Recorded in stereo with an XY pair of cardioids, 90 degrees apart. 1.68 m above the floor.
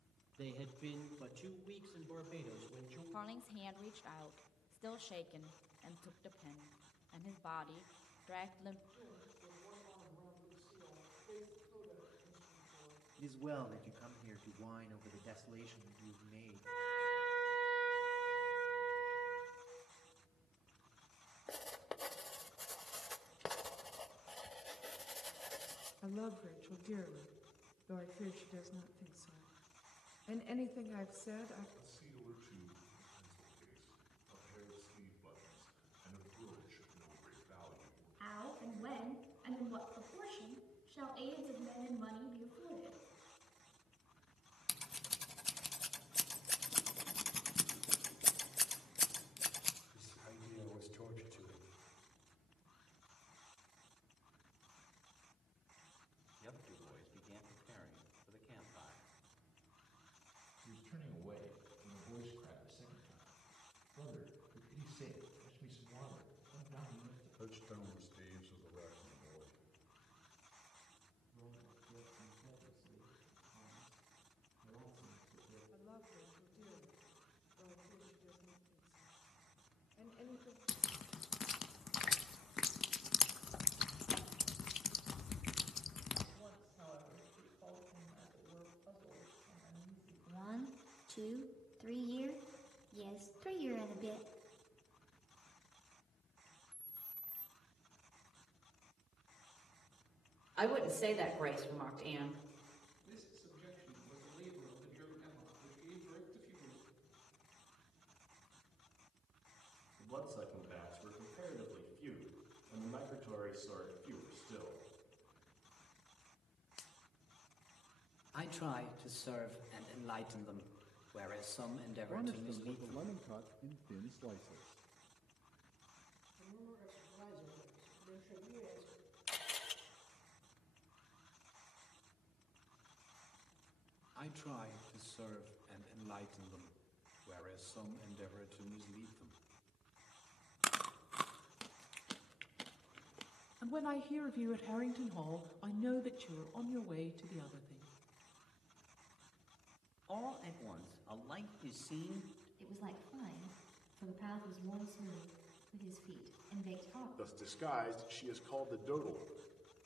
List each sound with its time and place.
0.4 s a man speaking: 60° right, 1.0 m; by 3.0 s 25° right, 4.5 m
3.1 s a woman speaking: 50° left, 0.8 m
8.9 s a woman speaking: 40° right, 7 m
13.2 s a man speaking: 55° right, 1.3 m
16.6 s a trumpet: 55° right, 6 m
21.5 s writing: 35° left, 0.8 m
26.0 s a woman speaking: 30° left, 1.5 m
31.8 s a man speaking: 55° right, 7.5 m
38.2 s a woman speaking: 40° right, 8 m
44.7 s scissors: 35° left, 1.0 m
49.9 s a man speaking: 50° left, 3.5 m
56.4 s a man speaking: 15° left, 3.5 m
60.6 s a man speaking: 45° right, 5 m
67.4 s a man speaking: 25° left, 3.5 m
71.3 s a man speaking: 40° right, 7.5 m
75.7 s a woman speaking: 55° left, 3 m
80.7 s dripping: 50° left, 0.7 m
86.3 s a woman speaking: 35° right, 6.5 m
90.3 s a woman speaking: 20° right, 2.5 m
96.7 s a camera shutter: straight ahead, 0.6 m
100.6 s a woman speaking: 50° right, 4.5 m
103.0 s a man speaking: 70° right, 8.5 m
110.0 s a man speaking: 65° right, 7 m
116.8 s a finger snap: 65° left, 0.6 m
118.3 s a man speaking: 55° left, 1.7 m
122.1 s a man speaking: 60° right, 0.7 m
126.4 s a man speaking: 60° right, 9 m
129.3 s a camera shutter: 55° left, 2 m
134.2 s a man speaking: 15° right, 2.0 m
140.6 s chewing: 30° right, 0.6 m
143.6 s a woman speaking: 15° left, 2 m
150.1 s a man speaking: 5° left, 1.9 m
152.6 s a woman speaking: 45° right, 6 m
157.2 s a man speaking: 5° right, 1.9 m